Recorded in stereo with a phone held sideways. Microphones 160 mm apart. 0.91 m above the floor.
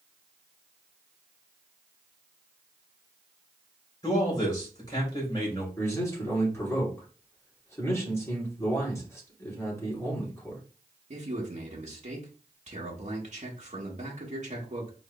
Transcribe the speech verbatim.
To all this, the captive made no resist would only provoke. Submission seemed the wisest, if not the only course. If you have made a mistake, tear a blank check from the back of your checkbook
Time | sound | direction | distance
4.0 | a man speaking | 25° left (ahead or behind) | 3 m
5.8 | a man speaking | 15° left (ahead or behind) | 3 m
11.1 | a man speaking | 45° right (ahead or behind) | 1.3 m